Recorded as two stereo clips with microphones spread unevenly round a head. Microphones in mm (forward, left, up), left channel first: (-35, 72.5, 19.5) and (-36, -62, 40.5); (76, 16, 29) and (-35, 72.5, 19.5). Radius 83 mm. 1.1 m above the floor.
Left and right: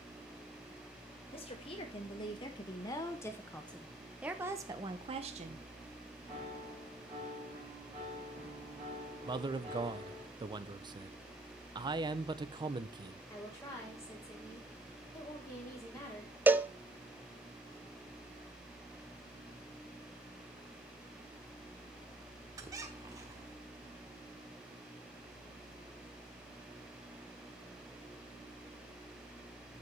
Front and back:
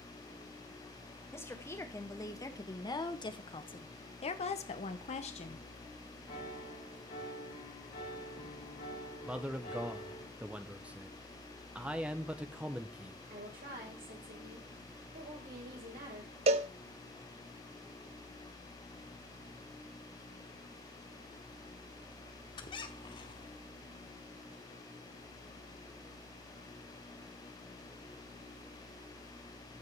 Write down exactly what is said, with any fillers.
Mister Peterkin believed there could be no difficulty. There was but one question. Mother of God, the Wanderer said, I am but a common king. I will try, said Sidney. It won't be an easy matter.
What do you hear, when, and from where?
1.3 s a woman speaking: 45° left, 2 m; by 5.6 s 60° right, 1.1 m
6.3 s a piano: 35° right, 4.5 m
9.3 s a man speaking: 140° right, 0.8 m
13.3 s a woman speaking: 160° left, 5 m
16.5 s a cowbell: 170° right, 0.5 m
22.6 s a squeak: 45° right, 0.8 m